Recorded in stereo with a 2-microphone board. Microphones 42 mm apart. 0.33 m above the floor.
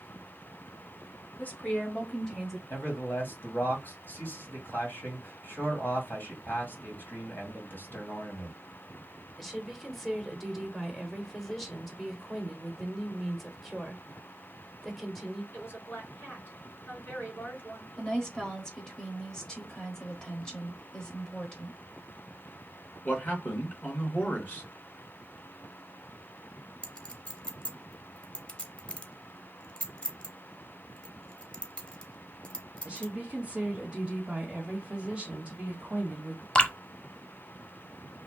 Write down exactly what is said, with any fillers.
This preamble contains a... Nevertheless, the rocks, ceaselessly clashing, shore off as she passed the extreme end of the stern ornament. It should be considered a duty by every physician to be acquainted with the new means of cure. The continued... It was a black cat, a very large one. A nice balance between these two kinds of attention is important. What happened on the Horus? It should be considered a duty by every physician to be acquainted with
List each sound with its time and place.
1.4 s a woman speaking: 45° left (ahead or behind), 1.5 m; by 2.6 s centre (ahead or behind), 1.4 m
2.7 s a man speaking: 55° left (ahead or behind), 2.5 m
9.4 s a woman speaking: centre (ahead or behind), 1.3 m
15.5 s a woman speaking: 50° left (ahead or behind), 3.5 m
18.0 s a woman speaking: 15° left (ahead or behind), 1.3 m
23.1 s a man speaking: 40° left (ahead or behind), 3 m
26.8 s a clink: 20° left (ahead or behind), 1.0 m
32.9 s a woman speaking: 20° right (ahead or behind), 1.8 m
36.5 s dripping: 25° left (ahead or behind), 0.6 m